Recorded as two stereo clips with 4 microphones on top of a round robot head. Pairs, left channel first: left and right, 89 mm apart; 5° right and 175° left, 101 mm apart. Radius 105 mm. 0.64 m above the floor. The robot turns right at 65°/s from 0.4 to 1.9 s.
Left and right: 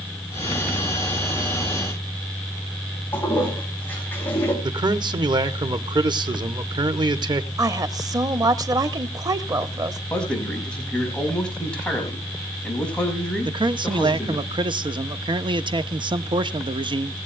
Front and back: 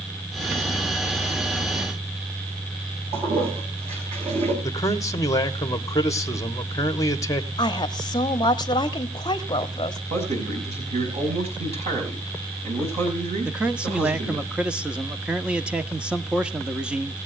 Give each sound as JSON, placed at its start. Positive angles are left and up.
{"t": 3.1, "sound": "a toilet flushing", "azimuth_deg": 160, "distance_m": 6.5}
{"t": 4.6, "sound": "a man speaking", "azimuth_deg": -60, "distance_m": 1.6}
{"t": 7.6, "sound": "a woman speaking", "azimuth_deg": -50, "distance_m": 1.4}
{"t": 10.1, "sound": "a man speaking", "azimuth_deg": 170, "distance_m": 5.0}
{"t": 13.4, "sound": "a man speaking", "azimuth_deg": -105, "distance_m": 1.1}